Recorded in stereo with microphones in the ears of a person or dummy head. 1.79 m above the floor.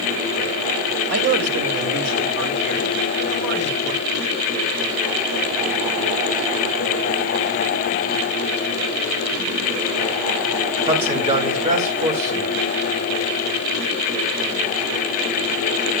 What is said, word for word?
I know it's going to be unusual around here. Come on, Tucks in Johnny's dress for soup.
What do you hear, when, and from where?
1.1 s a man speaking: 75° right (ahead or behind), 2.5 m; by 3.9 s 55° right (ahead or behind), 4 m
10.8 s a man speaking: 35° right (ahead or behind), 3 m